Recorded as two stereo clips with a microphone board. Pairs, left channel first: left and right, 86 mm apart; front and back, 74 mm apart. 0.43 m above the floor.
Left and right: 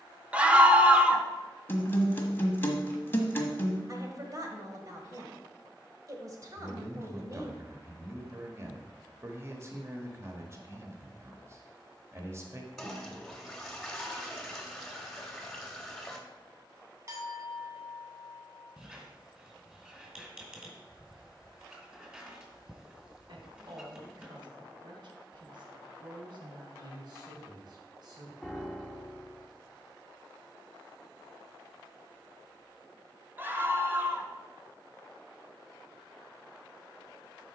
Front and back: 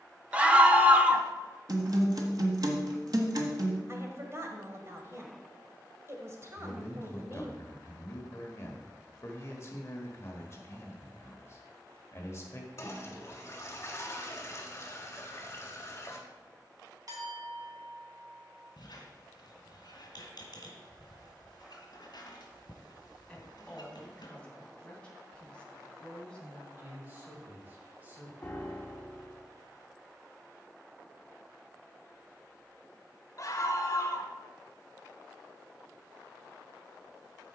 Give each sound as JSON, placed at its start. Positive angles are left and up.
{"t": 0.3, "sound": "a scream", "azimuth_deg": -135, "distance_m": 0.8}
{"t": 1.7, "sound": "a guitar", "azimuth_deg": 155, "distance_m": 1.4}
{"t": 3.9, "sound": "a woman speaking", "azimuth_deg": -130, "distance_m": 1.7}
{"t": 6.6, "sound": "a man speaking", "azimuth_deg": -40, "distance_m": 1.3}
{"t": 12.8, "sound": "a toilet flushing", "azimuth_deg": 0, "distance_m": 1.6}
{"t": 17.1, "sound": "a clink", "azimuth_deg": -145, "distance_m": 3.0}
{"t": 18.8, "sound": "a squeak", "azimuth_deg": -15, "distance_m": 2.0}
{"t": 23.3, "sound": "a woman speaking", "azimuth_deg": -70, "distance_m": 2.5}
{"t": 26.8, "sound": "a man speaking", "azimuth_deg": -115, "distance_m": 3.5}
{"t": 28.4, "sound": "a piano", "azimuth_deg": -5, "distance_m": 1.1}
{"t": 33.4, "sound": "a scream", "azimuth_deg": -30, "distance_m": 1.3}